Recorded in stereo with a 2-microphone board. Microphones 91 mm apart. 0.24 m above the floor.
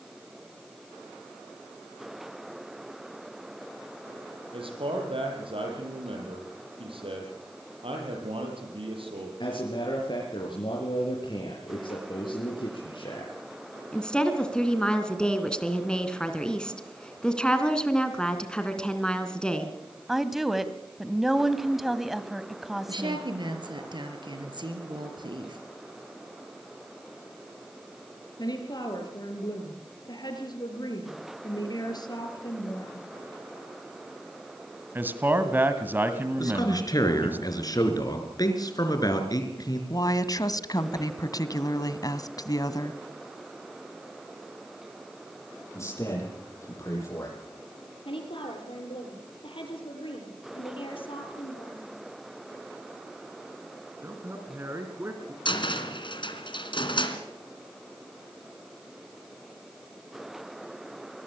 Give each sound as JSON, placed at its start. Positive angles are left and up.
{"t": 4.5, "sound": "a man speaking", "side_deg": -80, "distance_m": 8.5}
{"t": 9.4, "sound": "a man speaking", "side_deg": 55, "distance_m": 5.5}
{"t": 13.9, "sound": "a woman speaking", "side_deg": 10, "distance_m": 3.0}
{"t": 20.1, "sound": "a woman speaking", "side_deg": 0, "distance_m": 1.5}
{"t": 22.9, "sound": "a woman speaking", "side_deg": -55, "distance_m": 4.5}
{"t": 28.4, "sound": "a woman speaking", "side_deg": 50, "distance_m": 5.5}
{"t": 35.0, "sound": "a man speaking", "side_deg": -20, "distance_m": 2.0}
{"t": 36.4, "sound": "a man speaking", "side_deg": 45, "distance_m": 4.0}
{"t": 39.9, "sound": "a woman speaking", "side_deg": 45, "distance_m": 1.7}
{"t": 45.7, "sound": "a man speaking", "side_deg": 30, "distance_m": 9.0}
{"t": 48.0, "sound": "a woman speaking", "side_deg": 80, "distance_m": 7.5}
{"t": 54.0, "sound": "a man speaking", "side_deg": -25, "distance_m": 3.5}
{"t": 55.5, "sound": "a cupboard door", "side_deg": 65, "distance_m": 3.0}